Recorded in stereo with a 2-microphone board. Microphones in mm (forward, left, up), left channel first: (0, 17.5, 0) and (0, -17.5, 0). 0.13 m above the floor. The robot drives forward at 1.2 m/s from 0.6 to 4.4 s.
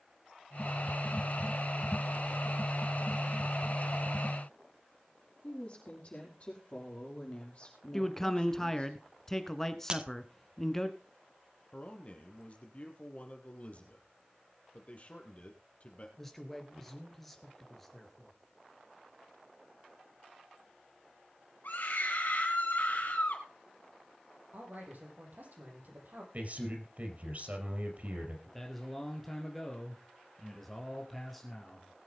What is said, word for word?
He was content to follow and ask no He would come in tired, take a light supper, and go... Her own name was the beautiful one of Elizabeth, but they shortened it to... Be Mister Wegg resumed his spectacles, therefore. All writers have borne testimony to the power... A suited figure suddenly appeared. That is a long time ago, and it is all past now.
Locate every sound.
5.4 s a woman speaking: 40° left (ahead or behind), 5 m
7.9 s a man speaking: 10° left (ahead or behind), 1.2 m
9.9 s breaking glass: 25° right (ahead or behind), 0.7 m
11.7 s a man speaking: 40° left (ahead or behind), 3 m
16.2 s a man speaking: 10° left (ahead or behind), 3 m
21.6 s a scream: 70° left (ahead or behind), 4 m
24.5 s a man speaking: 55° right (ahead or behind), 5.5 m
26.3 s a man speaking: 45° right (ahead or behind), 3.5 m
28.5 s a man speaking: 5° left (ahead or behind), 2.5 m